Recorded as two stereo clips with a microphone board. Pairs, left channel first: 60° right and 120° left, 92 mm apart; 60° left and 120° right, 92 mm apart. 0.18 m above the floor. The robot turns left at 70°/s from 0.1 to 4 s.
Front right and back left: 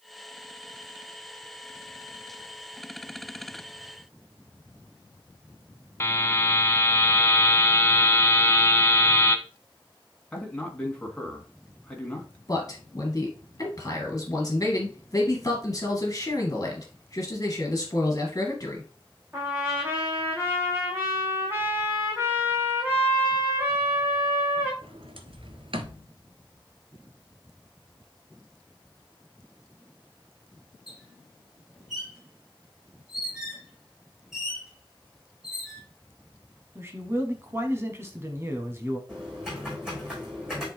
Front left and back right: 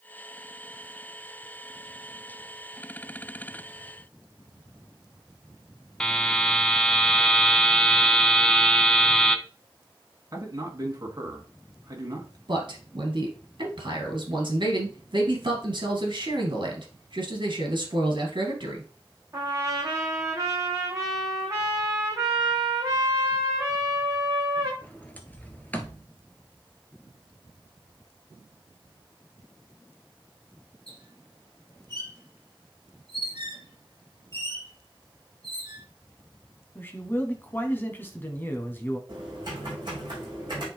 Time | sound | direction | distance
6.0 | a buzzer | 15° right | 0.6 m
10.3 | a man speaking | 130° right | 1.7 m
12.5 | a man speaking | 110° right | 2.0 m
19.3 | a trumpet | 175° right | 2.5 m
24.8 | a sliding door | 130° left | 0.9 m
30.9 | a squeak | 155° right | 2.5 m
36.8 | a man speaking | 100° left | 1.1 m
39.1 | typing on a keyboard | 155° right | 5 m